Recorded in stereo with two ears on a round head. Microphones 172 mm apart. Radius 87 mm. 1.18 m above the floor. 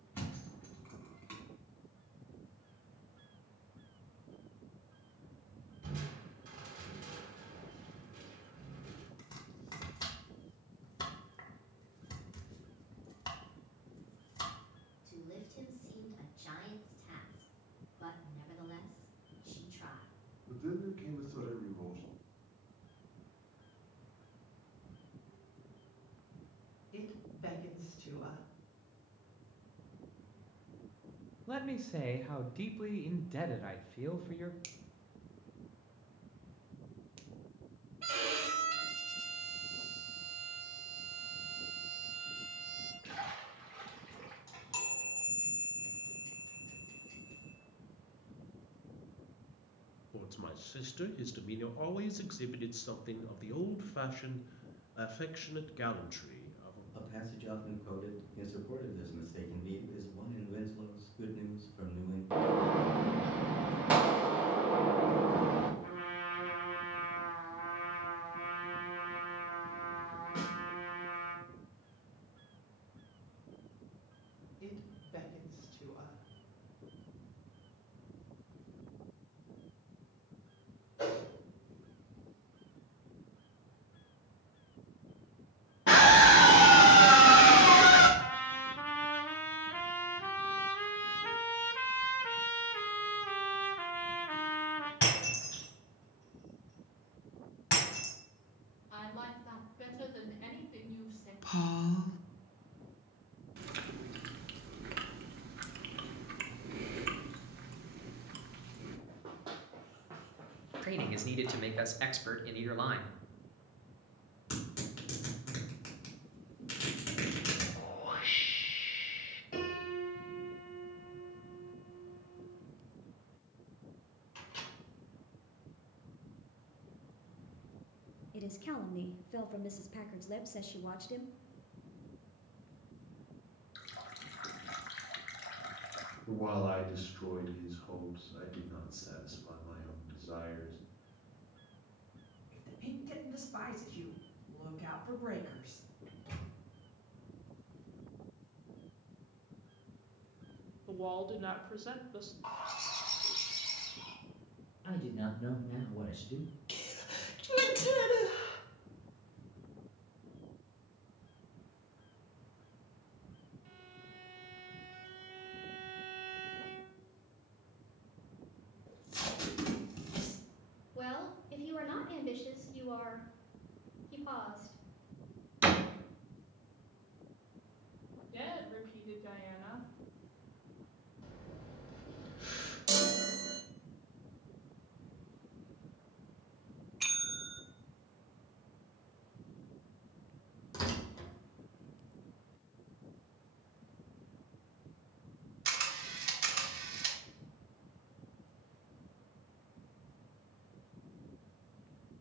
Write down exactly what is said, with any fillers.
To lift him seemed a giant's task, but nevertheless, she tried. But then there came a sudden revulsion. It beckons to us. Let me say how deeply indebted I feel for your... Towards my sister, his demeanor always exhibited something of the old-fashioned, affectionate gallantry of a... A passage often quoted in support of this mistaken view is one in Winslow's Good News from New England. It beckons to us. I like that better than anything you've said. Paul? Training is needed to make us expert in either line. It is calumny, fell from Missus Packard's lips as she watched him. While I destroyed his hopes, I did not satisfy my own desires. If the pink kitten despises you, look out for breakers. The wall did not present this. I did not know now what I should do. Clinton! Well, if you are not ambitious, you are... He paused. Dead, repeated Diana.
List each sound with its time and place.
0.1 s a thud: 10° left (ahead or behind), 3 m
5.8 s crushing: 45° right (ahead or behind), 1.9 m
9.2 s chopping: 20° left (ahead or behind), 1.1 m
15.0 s a woman speaking: 45° left (ahead or behind), 3 m
20.5 s a man speaking: 15° right (ahead or behind), 2 m
26.9 s a woman speaking: 80° left, 2.5 m
31.5 s a man speaking: 5° left (ahead or behind), 0.6 m
34.6 s a finger snap: 30° right (ahead or behind), 0.9 m
38.0 s a violin: 35° right (ahead or behind), 1.4 m
43.0 s a splash: 5° left (ahead or behind), 2.5 m
44.5 s a chime: 20° left (ahead or behind), 2 m
50.1 s a man speaking: 55° left (ahead or behind), 0.7 m
56.9 s a man speaking: 30° left (ahead or behind), 2.5 m
62.3 s a gunshot: 10° right (ahead or behind), 1.6 m
65.8 s a trumpet: 40° left (ahead or behind), 3.5 m
70.3 s a snare drum: 65° left (ahead or behind), 3 m
74.6 s a woman speaking: 25° left (ahead or behind), 2.5 m
81.0 s a whoosh: 60° left (ahead or behind), 4.5 m
85.9 s a scream: 70° left (ahead or behind), 2.5 m
88.2 s a trumpet: 10° left (ahead or behind), 0.7 m
95.0 s breaking glass: 60° left (ahead or behind), 4.5 m
98.9 s a woman speaking: 40° left (ahead or behind), 3.5 m
101.4 s a woman speaking: 70° left (ahead or behind), 0.7 m
103.6 s chewing: 55° right (ahead or behind), 1.0 m
109.1 s running footsteps: 30° right (ahead or behind), 2.5 m; by 111.8 s 30° left (ahead or behind), 1.4 m
110.8 s a man speaking: 65° right (ahead or behind), 1.2 m
114.5 s tearing paper: 85° left, 2.5 m
117.8 s a whoosh: 40° left (ahead or behind), 0.5 m
119.5 s a piano: 50° left (ahead or behind), 1.7 m
124.3 s a microwave: 80° left, 2 m
128.3 s a woman speaking: 45° left (ahead or behind), 0.7 m
133.8 s a running tap: 60° left (ahead or behind), 0.8 m
136.3 s a man speaking: 20° left (ahead or behind), 3.5 m
142.5 s a woman speaking: 55° left (ahead or behind), 4.5 m
146.1 s a microwave: 10° left (ahead or behind), 4.5 m
150.9 s a woman speaking: 25° right (ahead or behind), 0.9 m
152.4 s a bird: 25° left (ahead or behind), 1.8 m
154.8 s a man speaking: 35° left (ahead or behind), 1.0 m
156.7 s a sneeze: 30° left (ahead or behind), 1.0 m
163.7 s a violin: 40° right (ahead or behind), 0.7 m
168.9 s tape being pulled: 20° left (ahead or behind), 1.6 m
170.9 s a woman speaking: 35° left (ahead or behind), 2.0 m
175.6 s a door slam: 10° right (ahead or behind), 1.0 m
178.3 s a woman speaking: 25° left (ahead or behind), 4 m
181.2 s breathing: 25° left (ahead or behind), 1.4 m
182.9 s a chime: 20° right (ahead or behind), 0.9 m
187.0 s a bell: centre (ahead or behind), 0.7 m
190.7 s tearing paper: 20° left (ahead or behind), 2 m
195.7 s a camera shutter: 55° right (ahead or behind), 1.8 m